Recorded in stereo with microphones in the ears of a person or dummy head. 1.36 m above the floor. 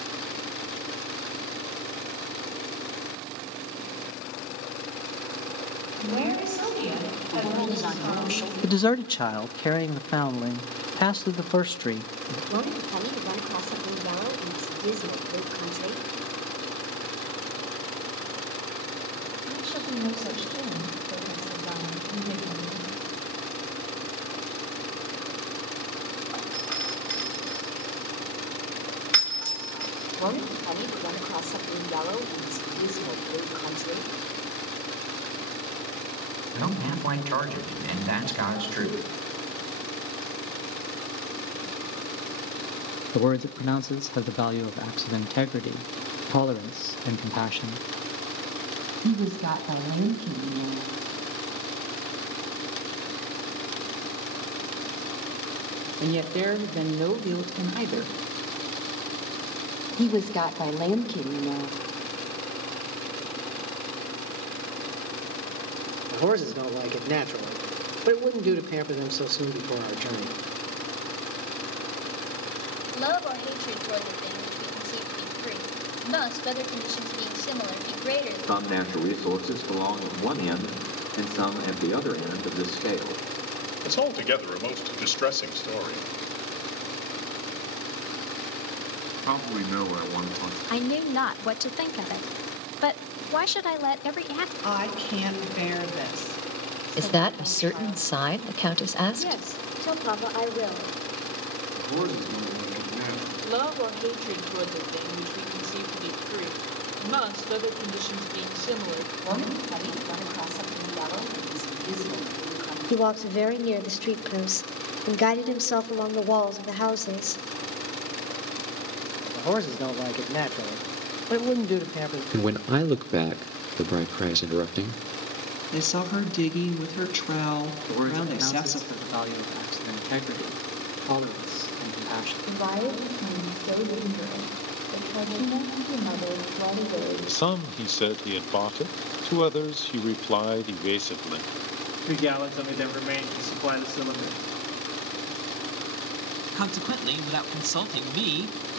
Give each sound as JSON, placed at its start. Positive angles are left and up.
{"t": 6.0, "sound": "a woman speaking", "side_deg": -30, "distance_m": 6.5}
{"t": 7.3, "sound": "a man speaking", "side_deg": 85, "distance_m": 7.0}
{"t": 8.6, "sound": "a man speaking", "side_deg": 15, "distance_m": 0.5}
{"t": 12.5, "sound": "a woman speaking", "side_deg": -50, "distance_m": 2.0}
{"t": 19.5, "sound": "a woman speaking", "side_deg": -5, "distance_m": 8.5}
{"t": 26.3, "sound": "a doorbell", "side_deg": 0, "distance_m": 4.5}
{"t": 30.2, "sound": "a woman speaking", "side_deg": 65, "distance_m": 4.0}
{"t": 36.5, "sound": "a man speaking", "side_deg": -50, "distance_m": 5.0}
{"t": 43.1, "sound": "a man speaking", "side_deg": 70, "distance_m": 0.5}
{"t": 49.0, "sound": "a woman speaking", "side_deg": -60, "distance_m": 2.0}
{"t": 56.0, "sound": "a woman speaking", "side_deg": -45, "distance_m": 1.3}
{"t": 60.0, "sound": "a woman speaking", "side_deg": 15, "distance_m": 1.6}
{"t": 66.1, "sound": "a man speaking", "side_deg": -50, "distance_m": 1.3}
{"t": 72.9, "sound": "a woman speaking", "side_deg": 55, "distance_m": 2.5}
{"t": 78.5, "sound": "a man speaking", "side_deg": 75, "distance_m": 3.0}
{"t": 83.8, "sound": "a man speaking", "side_deg": 60, "distance_m": 3.0}
{"t": 89.2, "sound": "a man speaking", "side_deg": -65, "distance_m": 2.0}
{"t": 90.7, "sound": "a woman speaking", "side_deg": 65, "distance_m": 0.7}
{"t": 94.6, "sound": "a woman speaking", "side_deg": 45, "distance_m": 6.5}
{"t": 97.0, "sound": "a woman speaking", "side_deg": 25, "distance_m": 0.8}
{"t": 99.2, "sound": "a woman speaking", "side_deg": 65, "distance_m": 2.5}
{"t": 101.8, "sound": "a man speaking", "side_deg": -55, "distance_m": 2.5}
{"t": 103.4, "sound": "a woman speaking", "side_deg": -40, "distance_m": 1.9}
{"t": 109.2, "sound": "a woman speaking", "side_deg": -5, "distance_m": 9.0}
{"t": 112.9, "sound": "a woman speaking", "side_deg": 65, "distance_m": 1.4}
{"t": 119.3, "sound": "a man speaking", "side_deg": 10, "distance_m": 1.0}
{"t": 122.3, "sound": "a man speaking", "side_deg": -15, "distance_m": 0.5}
{"t": 125.7, "sound": "a woman speaking", "side_deg": 50, "distance_m": 3.0}
{"t": 127.9, "sound": "a man speaking", "side_deg": 60, "distance_m": 1.9}
{"t": 132.5, "sound": "a woman speaking", "side_deg": 75, "distance_m": 4.0}
{"t": 137.3, "sound": "a man speaking", "side_deg": 25, "distance_m": 0.5}
{"t": 142.1, "sound": "a man speaking", "side_deg": 80, "distance_m": 2.0}
{"t": 146.6, "sound": "a man speaking", "side_deg": -80, "distance_m": 1.1}